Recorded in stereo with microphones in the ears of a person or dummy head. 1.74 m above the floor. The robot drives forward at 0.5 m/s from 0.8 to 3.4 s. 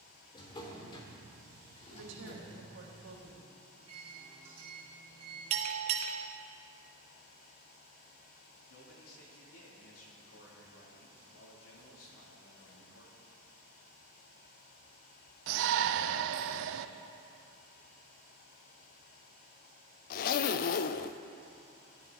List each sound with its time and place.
0.3 s a drawer: 30° left (ahead or behind), 2.5 m; by 2.5 s 40° left (ahead or behind), 1.8 m
1.9 s a woman speaking: 75° right (ahead or behind), 3.5 m; by 3.7 s 65° right (ahead or behind), 3.5 m
3.8 s a microwave: 30° right (ahead or behind), 6 m
5.5 s a bell: 35° right (ahead or behind), 1.0 m
8.7 s a man speaking: 80° left, 3 m
15.5 s a shout: 70° right (ahead or behind), 0.8 m
20.1 s a zipper: 50° left (ahead or behind), 0.5 m